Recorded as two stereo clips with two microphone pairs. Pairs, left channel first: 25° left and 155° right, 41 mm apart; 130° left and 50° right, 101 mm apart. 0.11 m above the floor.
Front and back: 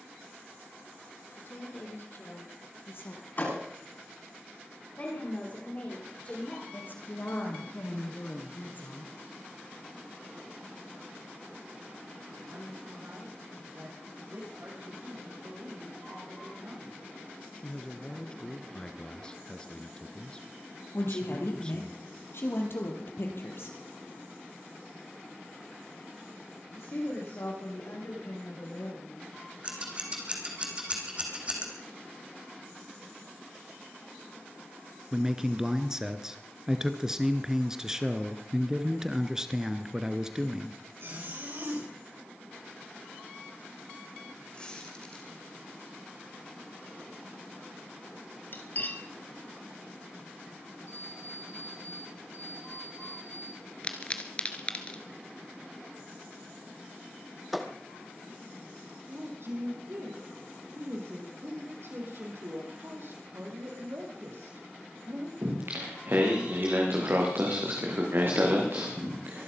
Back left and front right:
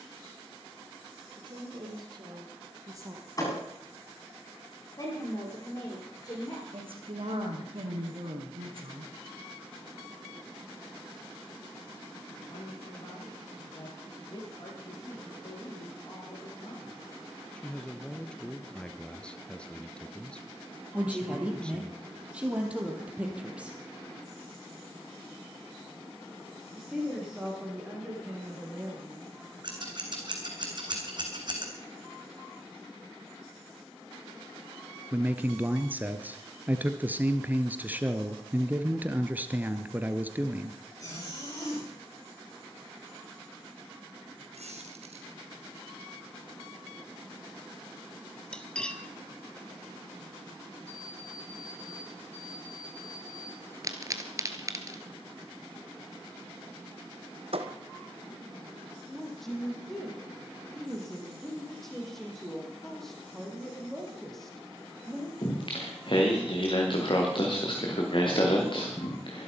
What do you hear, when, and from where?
1.3 s a woman speaking: 10° right, 5 m; by 3.3 s 5° left, 3 m
3.4 s a thud: 70° left, 9.5 m
5.0 s a woman speaking: 75° left, 8.5 m
6.7 s a woman speaking: 20° right, 5 m
12.3 s a man speaking: straight behind, 9.5 m
17.6 s a man speaking: 65° left, 1.3 m
20.9 s a woman speaking: 25° left, 3.5 m
26.7 s a woman speaking: 35° left, 8 m
29.6 s scissors: 95° right, 3 m
35.1 s a man speaking: 105° right, 1.1 m
41.0 s a zipper: straight behind, 9.5 m
44.5 s a squeak: 45° right, 4.5 m
48.5 s cutlery clinking: 50° left, 1.2 m
50.9 s an alarm clock: 15° left, 9.5 m
53.8 s a pop: 25° right, 1.5 m
57.5 s a thud: 75° right, 1.3 m
59.1 s a woman speaking: 145° right, 4.5 m
65.4 s singing: 165° left, 4.5 m